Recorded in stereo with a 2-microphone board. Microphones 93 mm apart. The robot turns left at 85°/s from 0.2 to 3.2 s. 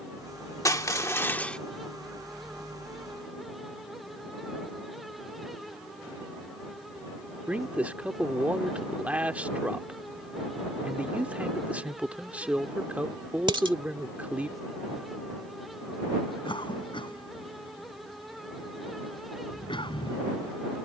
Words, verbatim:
Drink this cup of water to the last drop. And the youth handed the simpleton a silver cup full to the brim of clear.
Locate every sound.
0.7 s crushing: 95° left; by 1.6 s 15° left
7.5 s a man speaking: 15° right (ahead or behind)
13.5 s dishes clattering: 55° right (ahead or behind)
16.4 s a cough: 60° left (ahead or behind)